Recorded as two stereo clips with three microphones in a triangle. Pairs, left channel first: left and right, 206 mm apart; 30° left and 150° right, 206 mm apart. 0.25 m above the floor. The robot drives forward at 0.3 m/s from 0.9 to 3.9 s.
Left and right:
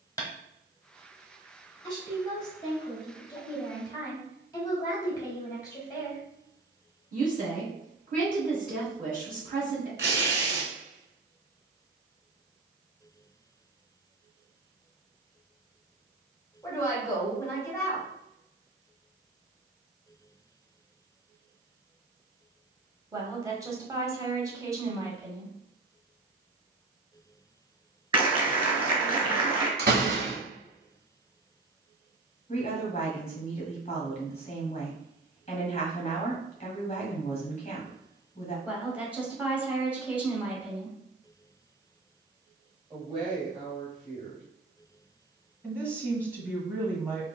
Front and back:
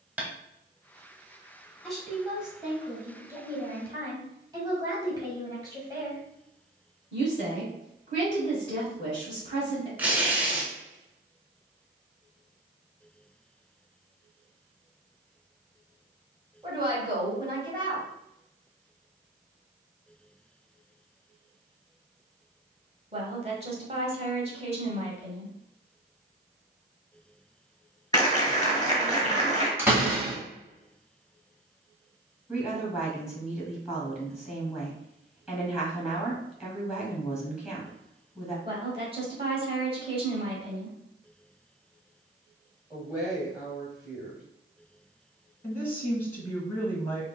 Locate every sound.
0.2 s tapping: 135° left, 1.1 m
1.8 s a woman speaking: 115° left, 1.2 m; by 6.2 s 150° left, 1.5 m
7.1 s a woman speaking: 105° right, 1.6 m
10.0 s tearing paper: 65° right, 1.2 m
16.6 s a woman speaking: 160° left, 1.6 m
23.1 s a woman speaking: 150° right, 1.1 m
28.1 s a clap: 35° right, 1.0 m
29.8 s a door slam: 70° right, 1.8 m
32.5 s a woman speaking: 125° left, 1.6 m
38.6 s a woman speaking: 165° right, 1.4 m
42.9 s a woman speaking: 80° right, 1.2 m
45.6 s a woman speaking: 35° right, 1.0 m